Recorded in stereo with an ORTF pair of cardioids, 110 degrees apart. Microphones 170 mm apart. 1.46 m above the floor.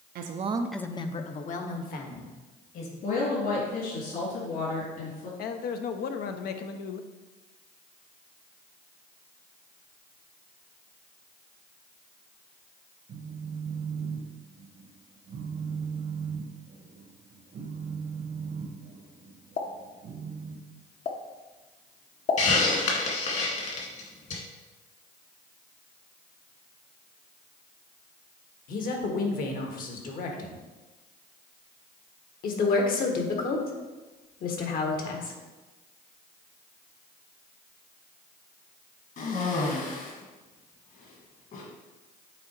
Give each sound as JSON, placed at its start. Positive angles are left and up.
{"t": 0.1, "sound": "a woman speaking", "azimuth_deg": -65, "distance_m": 0.7}
{"t": 3.0, "sound": "a woman speaking", "azimuth_deg": 65, "distance_m": 3.5}
{"t": 5.4, "sound": "a man speaking", "azimuth_deg": 65, "distance_m": 0.8}
{"t": 13.1, "sound": "a phone buzzing", "azimuth_deg": -55, "distance_m": 1.1}
{"t": 19.6, "sound": "a pop", "azimuth_deg": 45, "distance_m": 1.0}
{"t": 22.4, "sound": "a hiss", "azimuth_deg": 45, "distance_m": 2.0}
{"t": 28.7, "sound": "a man speaking", "azimuth_deg": 55, "distance_m": 1.6}
{"t": 32.4, "sound": "a woman speaking", "azimuth_deg": 60, "distance_m": 1.7}
{"t": 39.2, "sound": "a cough", "azimuth_deg": 50, "distance_m": 2.0}